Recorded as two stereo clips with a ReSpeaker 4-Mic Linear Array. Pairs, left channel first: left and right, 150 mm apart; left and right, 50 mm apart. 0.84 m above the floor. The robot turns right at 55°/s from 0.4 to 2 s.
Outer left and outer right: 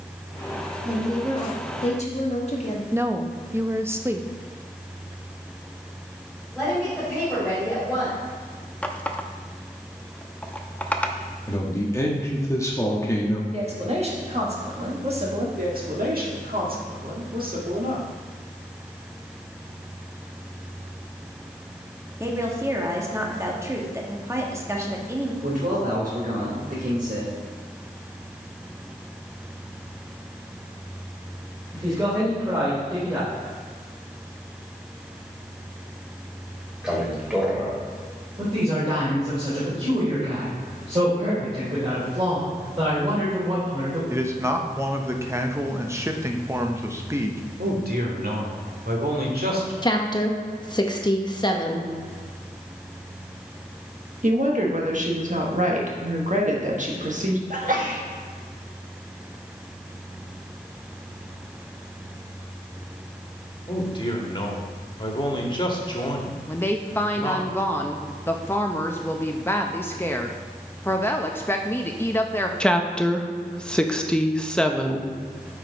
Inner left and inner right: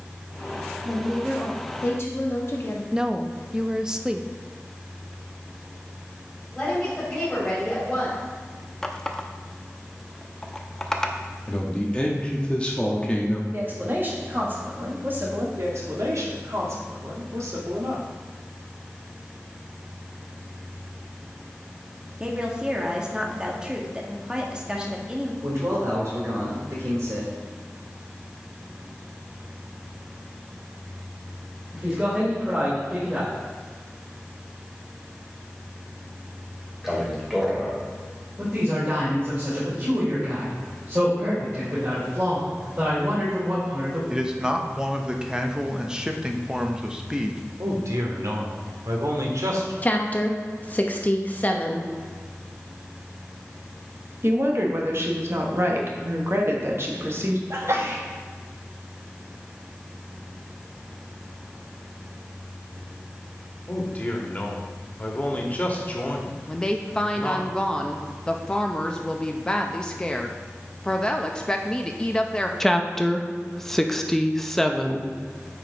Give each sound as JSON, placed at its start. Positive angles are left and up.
{"t": 0.8, "sound": "a woman speaking", "azimuth_deg": -15, "distance_m": 1.1}
{"t": 2.9, "sound": "a woman speaking", "side_deg": -15, "distance_m": 0.6}
{"t": 6.5, "sound": "a woman speaking", "side_deg": 0, "distance_m": 3.5}
{"t": 8.8, "sound": "a running tap", "side_deg": 10, "distance_m": 0.6}
{"t": 11.5, "sound": "a man speaking", "side_deg": 20, "distance_m": 1.4}
{"t": 13.5, "sound": "a woman speaking", "side_deg": -40, "distance_m": 1.7}
{"t": 15.6, "sound": "a woman speaking", "side_deg": -65, "distance_m": 1.9}
{"t": 22.2, "sound": "a woman speaking", "side_deg": -15, "distance_m": 1.3}
{"t": 25.4, "sound": "a man speaking", "side_deg": -65, "distance_m": 3.0}
{"t": 31.7, "sound": "a man speaking", "side_deg": -25, "distance_m": 3.0}
{"t": 36.8, "sound": "a man speaking", "side_deg": -5, "distance_m": 2.5}
{"t": 38.4, "sound": "a man speaking", "side_deg": -40, "distance_m": 3.0}
{"t": 44.1, "sound": "a man speaking", "side_deg": -15, "distance_m": 0.8}
{"t": 47.6, "sound": "a man speaking", "side_deg": -75, "distance_m": 1.9}
{"t": 49.8, "sound": "a woman speaking", "side_deg": 30, "distance_m": 0.8}
{"t": 54.2, "sound": "a woman speaking", "side_deg": -50, "distance_m": 1.4}
{"t": 57.5, "sound": "a sneeze", "side_deg": -60, "distance_m": 1.4}
{"t": 63.7, "sound": "a man speaking", "side_deg": 30, "distance_m": 1.4}
{"t": 66.5, "sound": "a woman speaking", "side_deg": 15, "distance_m": 0.5}
{"t": 72.6, "sound": "a woman speaking", "side_deg": 5, "distance_m": 0.7}